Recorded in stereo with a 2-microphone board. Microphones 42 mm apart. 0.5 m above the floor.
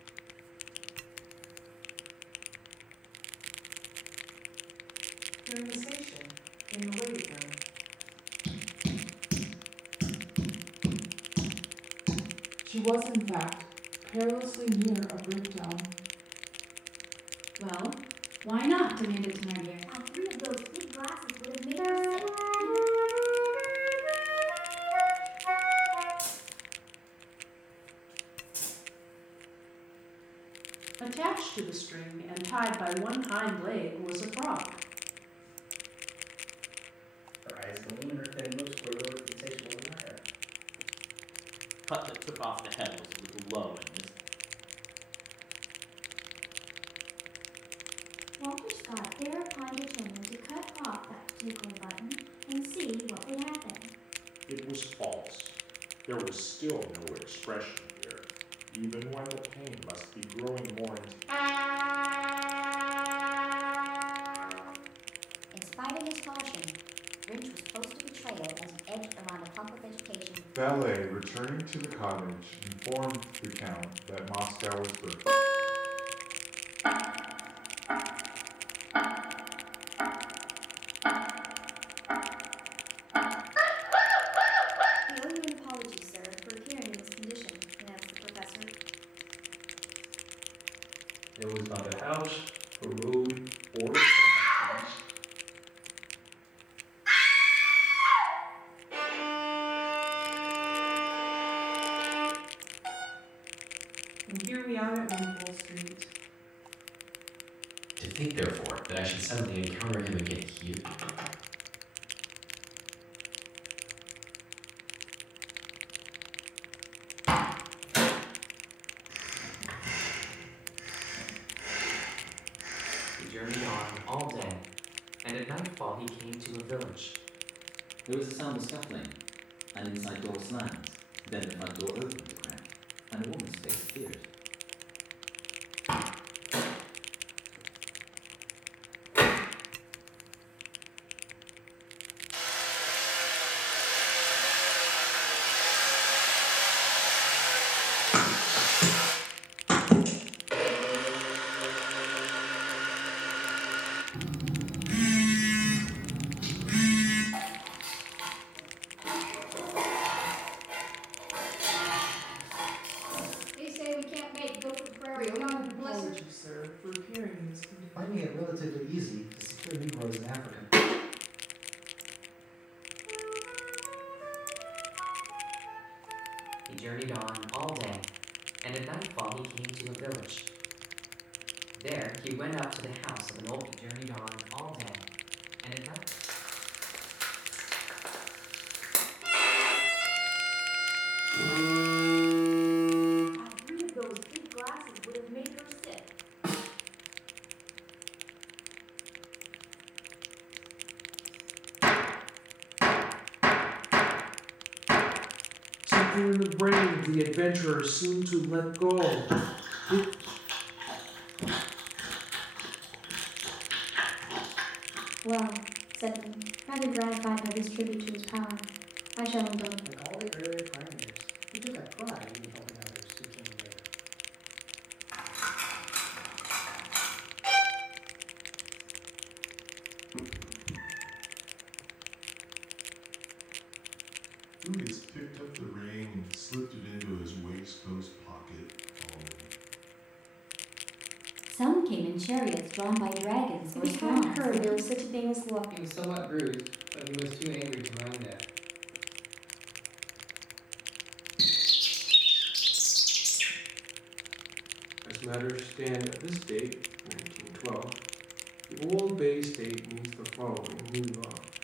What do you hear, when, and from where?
5.5 s a woman speaking: 55° left (ahead or behind), 2.5 m; by 7.6 s 30° left (ahead or behind), 1.7 m
8.4 s tapping: 35° right (ahead or behind), 1.7 m
12.7 s a woman speaking: 50° right (ahead or behind), 0.9 m
17.6 s a woman speaking: 10° left (ahead or behind), 1.2 m
19.9 s a woman speaking: centre (ahead or behind), 0.9 m
21.8 s a flute: 50° right (ahead or behind), 0.5 m
26.2 s crumpling: 50° left (ahead or behind), 0.7 m
31.0 s a woman speaking: 20° right (ahead or behind), 0.9 m
37.5 s a man speaking: 40° left (ahead or behind), 2.5 m
41.9 s a man speaking: 10° right (ahead or behind), 0.7 m
48.4 s a woman speaking: 30° left (ahead or behind), 1.6 m
54.5 s a man speaking: 20° left (ahead or behind), 0.7 m
61.3 s a trumpet: 20° left (ahead or behind), 1.5 m
65.5 s a woman speaking: 5° right (ahead or behind), 0.7 m
70.5 s a man speaking: 40° right (ahead or behind), 1.6 m
75.3 s a guitar: 45° left (ahead or behind), 2.5 m
76.8 s ticking: 35° right (ahead or behind), 0.6 m
83.6 s a scream: 30° left (ahead or behind), 1.4 m
85.1 s a woman speaking: 15° right (ahead or behind), 0.7 m
91.4 s a man speaking: 65° right (ahead or behind), 1.7 m
93.9 s a scream: 5° right (ahead or behind), 1.0 m
98.9 s a violin: 45° right (ahead or behind), 2.5 m
102.8 s a doorbell: centre (ahead or behind), 1.9 m
104.3 s a woman speaking: 70° right (ahead or behind), 1.9 m
108.0 s a man speaking: 10° left (ahead or behind), 2.5 m
110.8 s knocking: 65° right (ahead or behind), 1.9 m
117.3 s a door slam: 5° right (ahead or behind), 1.1 m
119.1 s breathing: 75° right (ahead or behind), 1.3 m
123.2 s a man speaking: 25° right (ahead or behind), 1.4 m
128.1 s a man speaking: 35° left (ahead or behind), 0.8 m
133.7 s a dropped coin: 65° right (ahead or behind), 1.5 m
135.9 s a door slam: 60° left (ahead or behind), 0.8 m
142.3 s hammering: 20° left (ahead or behind), 1.6 m
148.1 s a thud: 25° left (ahead or behind), 1.2 m
150.5 s a blender: 5° left (ahead or behind), 0.8 m
154.1 s a phone buzzing: 35° right (ahead or behind), 1.4 m
157.3 s dishes clattering: 35° right (ahead or behind), 1.0 m
163.6 s a woman speaking: 25° right (ahead or behind), 1.2 m
165.2 s a woman speaking: 30° right (ahead or behind), 1.0 m
167.9 s a man speaking: 55° right (ahead or behind), 2.5 m
170.7 s a thud: 75° right (ahead or behind), 0.8 m
173.1 s a flute: centre (ahead or behind), 1.0 m
176.7 s a man speaking: 15° right (ahead or behind), 1.3 m
183.7 s a man speaking: 5° left (ahead or behind), 1.6 m
186.1 s frying: 15° right (ahead or behind), 0.9 m
189.2 s a violin: 30° right (ahead or behind), 1.1 m
191.3 s a phone buzzing: 30° left (ahead or behind), 0.9 m
193.3 s a woman speaking: 35° left (ahead or behind), 1.0 m
196.4 s a snare drum: 35° right (ahead or behind), 1.6 m
201.8 s a gunshot: 75° right (ahead or behind), 1.0 m
205.9 s a woman speaking: 30° right (ahead or behind), 0.8 m
209.0 s chewing: 75° right (ahead or behind), 2 m
215.2 s a woman speaking: 30° left (ahead or behind), 1.1 m
219.8 s a man speaking: 15° left (ahead or behind), 1.1 m
225.1 s a dropped coin: 50° left (ahead or behind), 0.8 m
227.4 s a violin: 25° left (ahead or behind), 0.8 m
230.1 s a cat meowing: 75° left (ahead or behind), 1.4 m
234.6 s a man speaking: 5° right (ahead or behind), 1.9 m
241.5 s a woman speaking: 5° right (ahead or behind), 0.7 m
243.8 s a woman speaking: 20° right (ahead or behind), 0.7 m
245.7 s a man speaking: centre (ahead or behind), 1.3 m
251.4 s a bird: 10° left (ahead or behind), 0.9 m
255.1 s a man speaking: 10° right (ahead or behind), 1.0 m